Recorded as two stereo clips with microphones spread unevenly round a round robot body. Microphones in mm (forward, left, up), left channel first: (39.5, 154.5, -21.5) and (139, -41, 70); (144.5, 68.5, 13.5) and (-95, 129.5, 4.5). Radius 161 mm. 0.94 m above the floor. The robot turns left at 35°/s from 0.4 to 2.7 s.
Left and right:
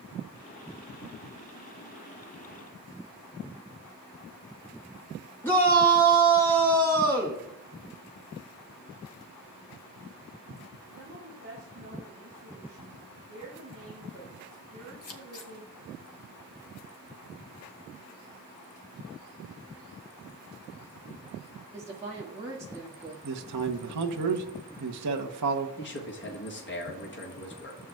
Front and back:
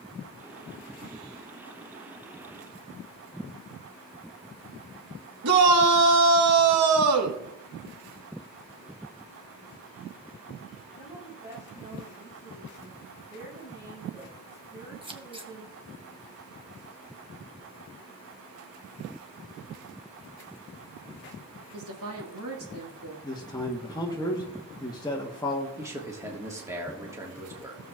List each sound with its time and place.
5.4 s a shout: 170° right, 1.1 m
11.0 s a woman speaking: 115° right, 5 m
15.0 s scissors: 95° left, 1.9 m
21.7 s a woman speaking: 150° right, 1.7 m
23.2 s a man speaking: 95° right, 0.9 m
25.8 s a man speaking: 85° left, 1.7 m